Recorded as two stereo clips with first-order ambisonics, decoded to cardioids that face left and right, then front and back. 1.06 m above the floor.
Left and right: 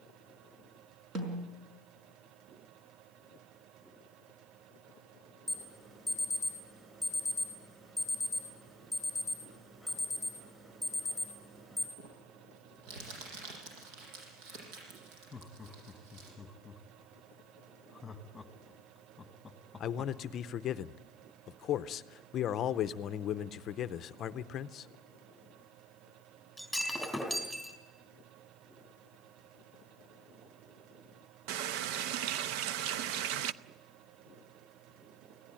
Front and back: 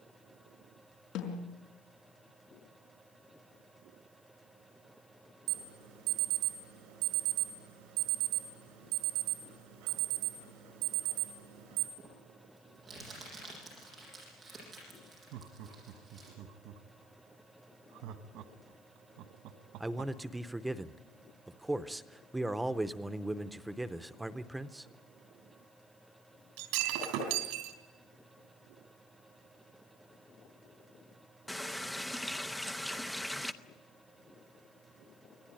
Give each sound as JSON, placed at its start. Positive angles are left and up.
{"t": 1.1, "sound": "a snare drum", "azimuth_deg": -35, "distance_m": 4.5}
{"t": 5.5, "sound": "an alarm", "azimuth_deg": 180, "distance_m": 4.0}
{"t": 12.0, "sound": "crumpling", "azimuth_deg": -105, "distance_m": 9.0}
{"t": 15.3, "sound": "laughter", "azimuth_deg": 165, "distance_m": 1.6}
{"t": 19.8, "sound": "a man speaking", "azimuth_deg": 100, "distance_m": 0.6}
{"t": 26.6, "sound": "breaking glass", "azimuth_deg": 180, "distance_m": 3.5}
{"t": 31.5, "sound": "a running tap", "azimuth_deg": -90, "distance_m": 0.6}